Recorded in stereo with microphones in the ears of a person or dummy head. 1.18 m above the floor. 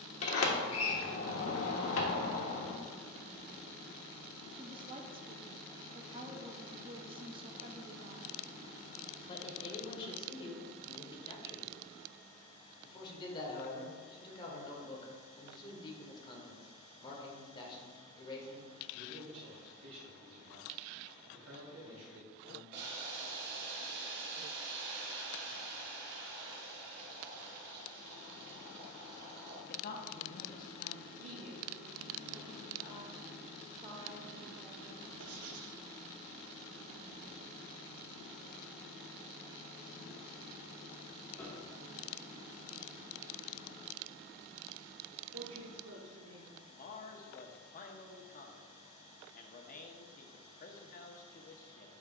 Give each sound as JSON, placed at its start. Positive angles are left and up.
{"t": 0.2, "sound": "a sliding door", "side_deg": 70, "distance_m": 1.1}
{"t": 4.5, "sound": "a woman speaking", "side_deg": -30, "distance_m": 0.5}
{"t": 9.3, "sound": "a woman speaking", "side_deg": 30, "distance_m": 1.3}
{"t": 12.8, "sound": "a man speaking", "side_deg": 25, "distance_m": 1.7}
{"t": 18.9, "sound": "a man speaking", "side_deg": -75, "distance_m": 2.5}
{"t": 22.7, "sound": "boiling", "side_deg": -60, "distance_m": 1.5}
{"t": 29.7, "sound": "a woman speaking", "side_deg": 40, "distance_m": 0.5}
{"t": 31.1, "sound": "a woman speaking", "side_deg": -40, "distance_m": 1.7}
{"t": 35.2, "sound": "writing", "side_deg": -75, "distance_m": 0.7}
{"t": 41.4, "sound": "a piano", "side_deg": 10, "distance_m": 1.3}
{"t": 45.3, "sound": "a woman speaking", "side_deg": -75, "distance_m": 1.4}
{"t": 46.7, "sound": "a man speaking", "side_deg": 40, "distance_m": 0.7}